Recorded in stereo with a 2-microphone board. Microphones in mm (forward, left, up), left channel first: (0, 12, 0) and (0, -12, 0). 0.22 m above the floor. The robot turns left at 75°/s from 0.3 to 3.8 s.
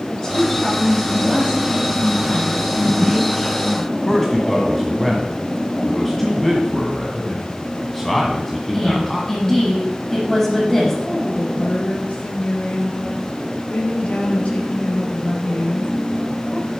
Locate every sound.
0.1 s a woman speaking: 25° left, 4 m; by 4.0 s 125° left, 4 m
4.1 s a man speaking: 15° left (ahead or behind), 1.9 m
8.7 s a woman speaking: 20° left (ahead or behind), 8 m
11.1 s a woman speaking: 75° left (ahead or behind), 5 m